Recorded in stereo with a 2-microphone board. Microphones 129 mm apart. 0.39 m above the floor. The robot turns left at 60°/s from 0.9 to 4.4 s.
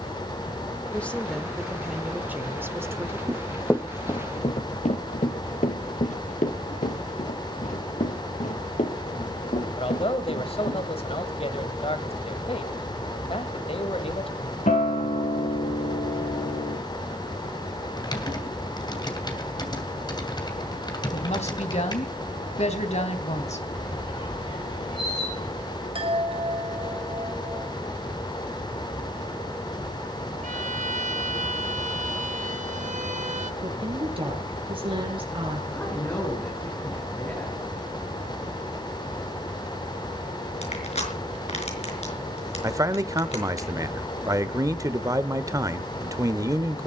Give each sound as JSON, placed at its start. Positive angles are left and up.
{"t": 0.9, "sound": "a woman speaking", "side_deg": 15, "distance_m": 1.2}
{"t": 3.3, "sound": "running footsteps", "side_deg": -20, "distance_m": 1.1}
{"t": 9.8, "sound": "a man speaking", "side_deg": 50, "distance_m": 1.8}
{"t": 14.7, "sound": "a guitar", "side_deg": 75, "distance_m": 4.5}
{"t": 18.0, "sound": "typing on a keyboard", "side_deg": 35, "distance_m": 2.5}
{"t": 21.1, "sound": "a woman speaking", "side_deg": 60, "distance_m": 2.5}
{"t": 23.7, "sound": "a squeak", "side_deg": 40, "distance_m": 7.0}
{"t": 25.9, "sound": "a chime", "side_deg": -50, "distance_m": 2.0}
{"t": 30.4, "sound": "a violin", "side_deg": -80, "distance_m": 1.5}
{"t": 33.6, "sound": "a woman speaking", "side_deg": -45, "distance_m": 7.0}
{"t": 35.7, "sound": "a woman speaking", "side_deg": 20, "distance_m": 6.5}
{"t": 40.6, "sound": "crushing", "side_deg": 55, "distance_m": 5.0}
{"t": 42.6, "sound": "a man speaking", "side_deg": -25, "distance_m": 0.8}